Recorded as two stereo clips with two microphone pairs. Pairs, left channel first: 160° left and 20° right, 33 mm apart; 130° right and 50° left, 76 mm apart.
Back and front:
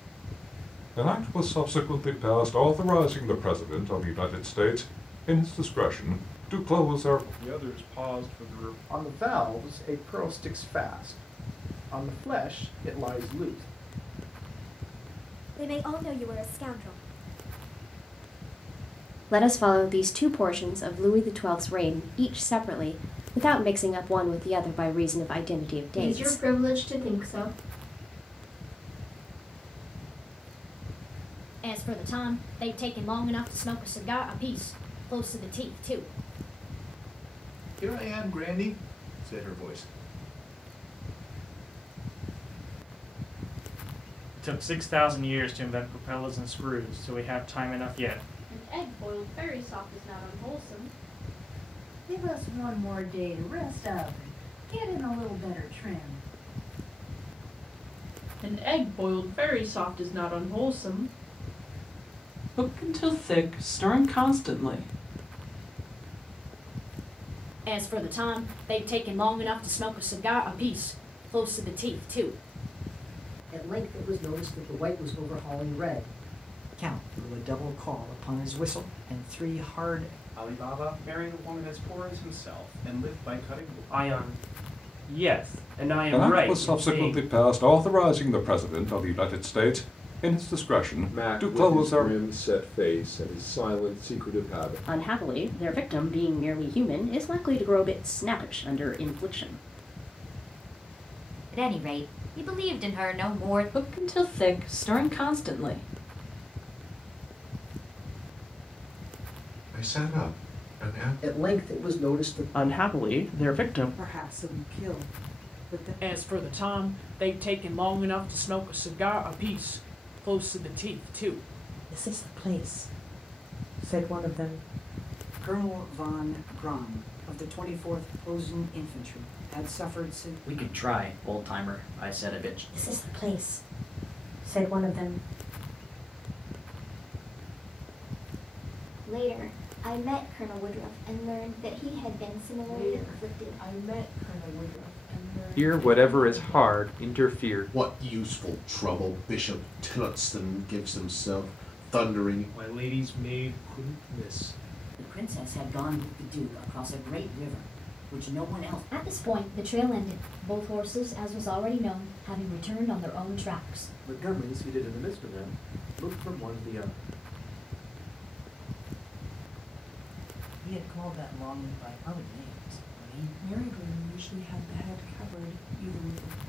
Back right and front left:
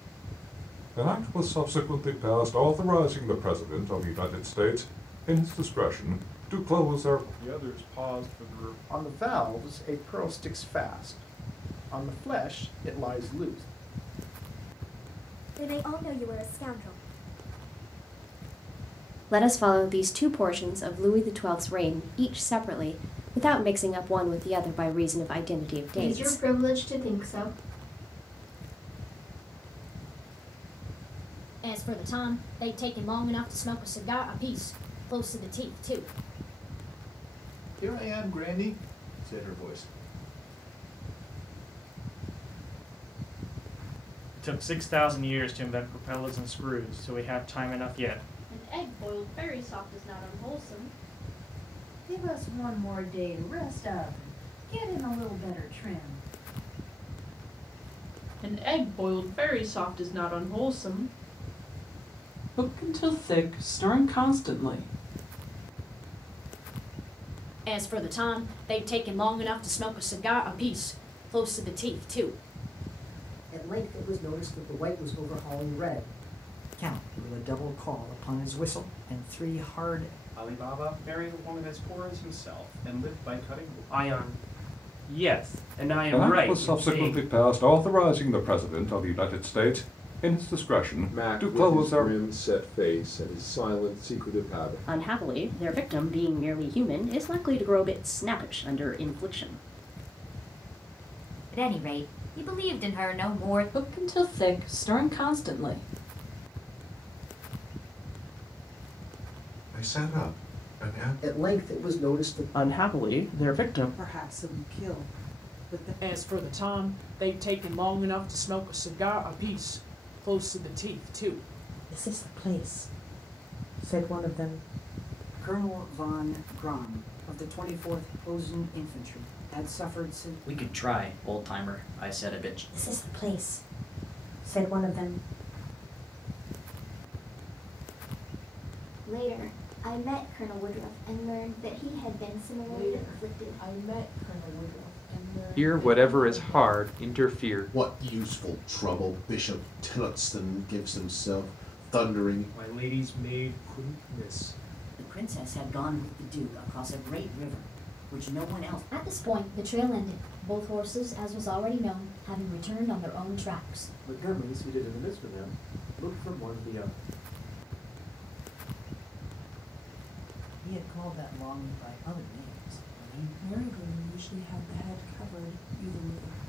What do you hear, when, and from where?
1.0 s a man speaking: 100° left, 0.7 m
7.4 s a man speaking: 30° left, 0.7 m
8.9 s a man speaking: 45° right, 0.7 m
15.6 s a woman speaking: 110° right, 0.6 m
19.3 s a woman speaking: 140° left, 0.5 m
25.9 s a woman speaking: 75° right, 1.6 m
31.6 s a woman speaking: 165° right, 0.8 m
37.8 s a man speaking: 120° right, 1.1 m
44.4 s a man speaking: 65° right, 0.7 m
48.5 s a woman speaking: 70° right, 1.5 m
52.1 s a woman speaking: 60° right, 1.8 m
58.4 s a woman speaking: 30° right, 1.2 m
62.6 s a woman speaking: 125° right, 1.1 m
67.7 s a woman speaking: 40° right, 0.8 m
73.5 s a man speaking: 70° right, 1.6 m
76.8 s a man speaking: 75° right, 0.8 m
80.4 s a man speaking: 25° right, 1.1 m
83.9 s a man speaking: 50° right, 0.8 m
86.1 s a man speaking: 145° right, 0.6 m
91.1 s a man speaking: 175° right, 0.6 m
94.9 s a woman speaking: 145° left, 0.5 m
101.5 s a woman speaking: 80° right, 0.7 m
103.7 s a woman speaking: 145° right, 0.8 m
109.7 s a man speaking: 70° right, 1.7 m
111.2 s a man speaking: 155° right, 1.0 m
112.5 s a woman speaking: 155° right, 0.5 m
114.0 s a woman speaking: 40° right, 1.1 m
116.0 s a woman speaking: 10° left, 0.5 m
121.9 s a woman speaking: 75° right, 0.6 m
125.4 s a man speaking: 135° right, 0.9 m
130.5 s a man speaking: 45° right, 1.1 m
132.7 s a woman speaking: 75° right, 1.8 m
139.1 s a woman speaking: 80° right, 1.9 m
142.7 s a woman speaking: 150° right, 1.2 m
145.6 s a man speaking: 150° left, 0.5 m
147.7 s a man speaking: 110° right, 0.7 m
152.5 s a man speaking: 80° right, 1.2 m
155.0 s a man speaking: 60° right, 1.3 m
158.9 s a woman speaking: 15° left, 0.7 m
164.0 s a man speaking: 120° right, 1.2 m
170.6 s a man speaking: 145° right, 1.3 m
173.4 s a woman speaking: 75° right, 2 m